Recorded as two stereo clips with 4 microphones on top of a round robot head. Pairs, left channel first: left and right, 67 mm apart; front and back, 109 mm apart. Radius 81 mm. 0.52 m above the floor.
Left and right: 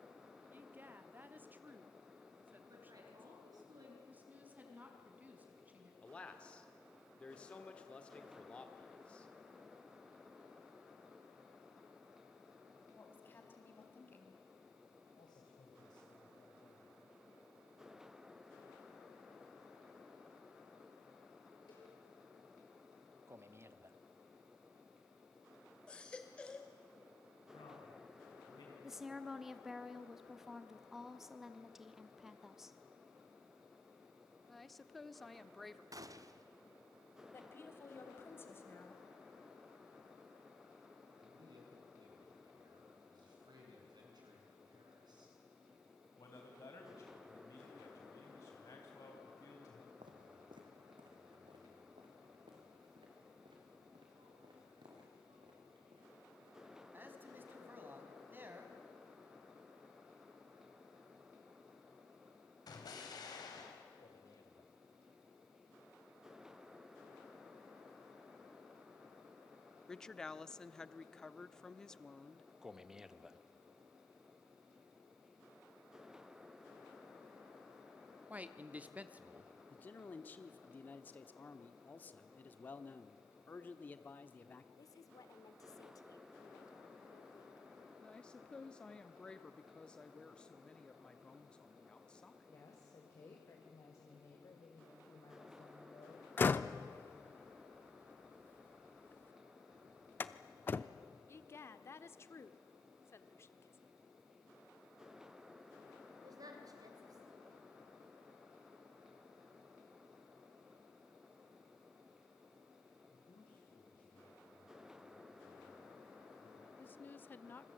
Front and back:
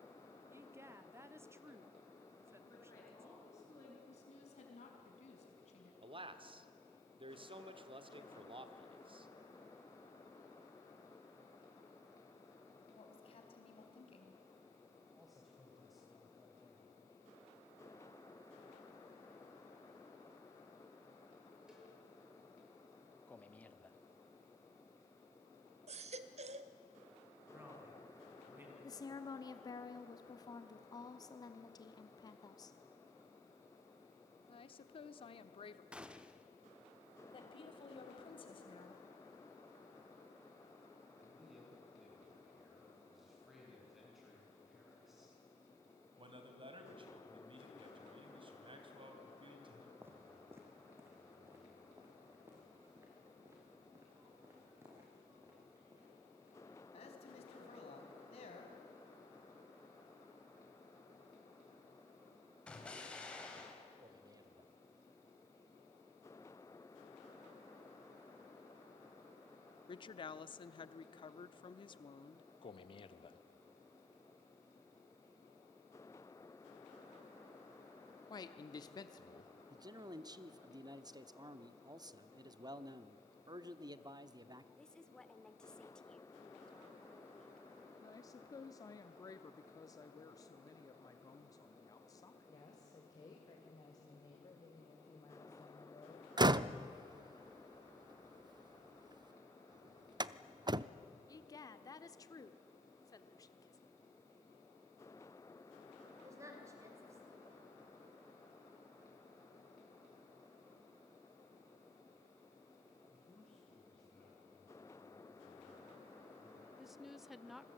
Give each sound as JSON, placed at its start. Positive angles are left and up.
{"t": 0.5, "sound": "a woman speaking", "azimuth_deg": -130, "distance_m": 1.2}
{"t": 2.7, "sound": "a woman speaking", "azimuth_deg": -65, "distance_m": 6.5}
{"t": 4.0, "sound": "a woman speaking", "azimuth_deg": -25, "distance_m": 5.0}
{"t": 6.0, "sound": "a man speaking", "azimuth_deg": 160, "distance_m": 1.5}
{"t": 12.9, "sound": "a woman speaking", "azimuth_deg": 30, "distance_m": 4.0}
{"t": 15.2, "sound": "a man speaking", "azimuth_deg": 90, "distance_m": 3.0}
{"t": 21.7, "sound": "a cowbell", "azimuth_deg": 95, "distance_m": 8.0}
{"t": 23.3, "sound": "a man speaking", "azimuth_deg": -65, "distance_m": 0.9}
{"t": 25.9, "sound": "a baby crying", "azimuth_deg": 165, "distance_m": 1.2}
{"t": 27.5, "sound": "a man speaking", "azimuth_deg": 110, "distance_m": 6.5}
{"t": 28.8, "sound": "a woman speaking", "azimuth_deg": -10, "distance_m": 1.1}
{"t": 34.5, "sound": "a woman speaking", "azimuth_deg": 0, "distance_m": 1.2}
{"t": 35.9, "sound": "a gunshot", "azimuth_deg": -100, "distance_m": 1.0}
{"t": 37.3, "sound": "a woman speaking", "azimuth_deg": 35, "distance_m": 3.0}
{"t": 41.2, "sound": "a man speaking", "azimuth_deg": -90, "distance_m": 7.0}
{"t": 46.2, "sound": "a man speaking", "azimuth_deg": 145, "distance_m": 4.0}
{"t": 50.0, "sound": "footsteps", "azimuth_deg": -105, "distance_m": 1.5}
{"t": 56.9, "sound": "a man speaking", "azimuth_deg": -30, "distance_m": 4.0}
{"t": 62.7, "sound": "an explosion", "azimuth_deg": 80, "distance_m": 4.0}
{"t": 64.0, "sound": "a man speaking", "azimuth_deg": 130, "distance_m": 2.0}
{"t": 69.9, "sound": "a woman speaking", "azimuth_deg": 10, "distance_m": 0.9}
{"t": 72.6, "sound": "a man speaking", "azimuth_deg": -10, "distance_m": 1.2}
{"t": 78.3, "sound": "a man speaking", "azimuth_deg": -30, "distance_m": 0.9}
{"t": 79.7, "sound": "a man speaking", "azimuth_deg": 145, "distance_m": 1.1}
{"t": 84.8, "sound": "a woman speaking", "azimuth_deg": 85, "distance_m": 1.7}
{"t": 88.0, "sound": "a woman speaking", "azimuth_deg": 25, "distance_m": 0.9}
{"t": 92.5, "sound": "a woman speaking", "azimuth_deg": 50, "distance_m": 2.5}
{"t": 96.4, "sound": "a door slam", "azimuth_deg": 140, "distance_m": 0.6}
{"t": 101.3, "sound": "a woman speaking", "azimuth_deg": 50, "distance_m": 1.4}
{"t": 106.2, "sound": "a woman speaking", "azimuth_deg": -115, "distance_m": 2.5}
{"t": 113.1, "sound": "a man speaking", "azimuth_deg": 85, "distance_m": 5.0}
{"t": 116.8, "sound": "a woman speaking", "azimuth_deg": 95, "distance_m": 0.7}